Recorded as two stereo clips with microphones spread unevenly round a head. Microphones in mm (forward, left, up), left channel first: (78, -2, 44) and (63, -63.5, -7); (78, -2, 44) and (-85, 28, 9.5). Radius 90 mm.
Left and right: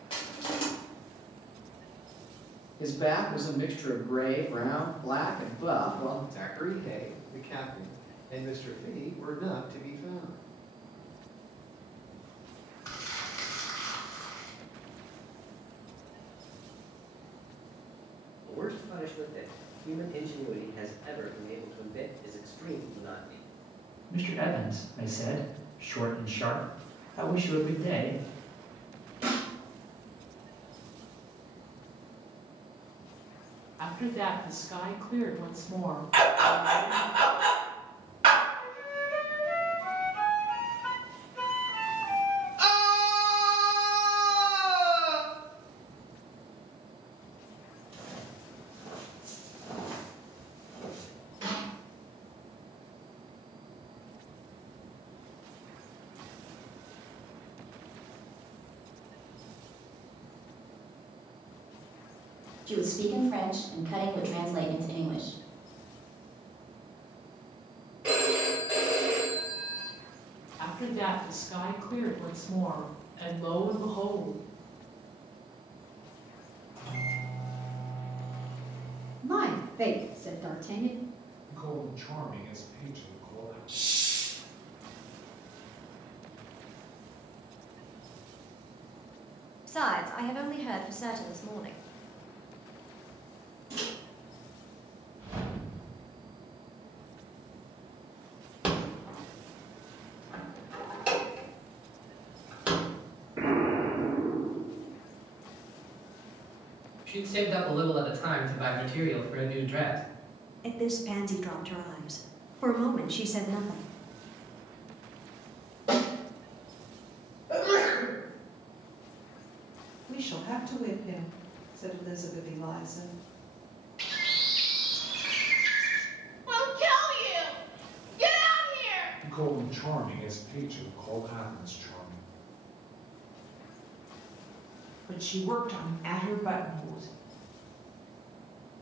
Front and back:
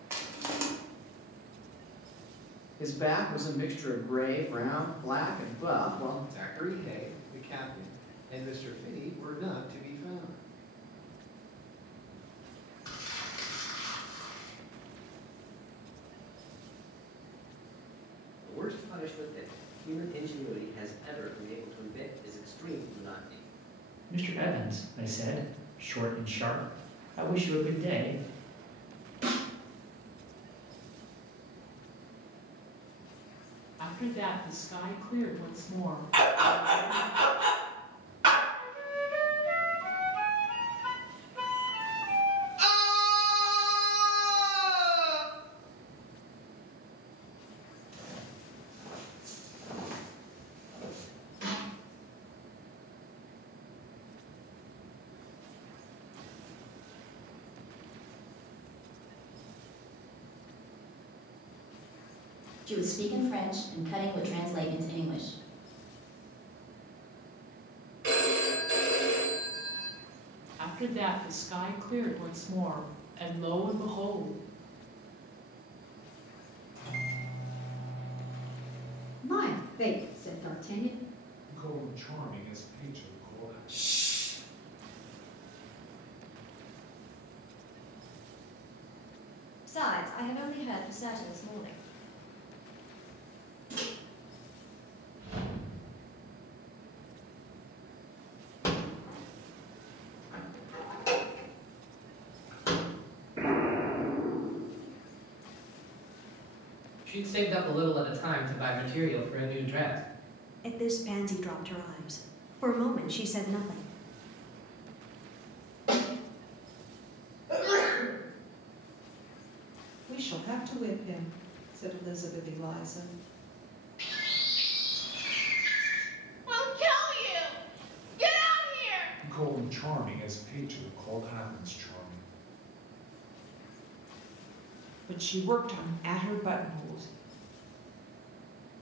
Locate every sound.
0.1 s crushing: 110° left, 0.6 m
2.8 s a man speaking: 65° left, 0.7 m
6.3 s a man speaking: straight behind, 1.0 m
12.8 s crumpling: 55° left, 1.0 m
18.4 s a man speaking: 110° right, 0.8 m
24.1 s a man speaking: 150° left, 0.9 m
29.2 s a snare drum: 140° right, 0.9 m
33.8 s a woman speaking: 70° right, 1.1 m
36.1 s a dog barking: 120° right, 0.9 m
38.5 s a flute: 135° right, 0.5 m
42.6 s a scream: 145° right, 1.1 m
47.9 s footsteps: 135° right, 1.6 m; by 51.1 s 120° left, 1.2 m
51.4 s a snare drum: 145° right, 1.7 m
62.7 s a woman speaking: 110° right, 1.3 m
68.0 s a phone ringing: 175° right, 1.3 m
70.6 s a woman speaking: 145° left, 0.7 m
76.8 s a microwave: 160° right, 1.2 m
79.2 s a woman speaking: 70° right, 1.2 m
81.5 s a man speaking: 150° right, 1.8 m
83.7 s a hiss: 75° right, 0.8 m
89.7 s a woman speaking: 55° right, 0.5 m
93.7 s a microwave: 150° right, 1.8 m
95.2 s a whoosh: 145° right, 1.9 m
98.6 s a rattle: 90° right, 1.3 m
103.4 s an explosion: 135° right, 1.2 m
107.1 s a man speaking: 145° right, 1.8 m
110.6 s a woman speaking: 115° right, 0.5 m
115.9 s a snare drum: 145° right, 1.7 m
117.5 s a sneeze: 125° left, 1.5 m
120.1 s a woman speaking: 115° left, 0.8 m
124.0 s a bird: 40° right, 0.8 m
126.5 s a shout: 115° right, 0.6 m
129.2 s a man speaking: 130° left, 0.6 m
135.1 s a woman speaking: 175° right, 0.6 m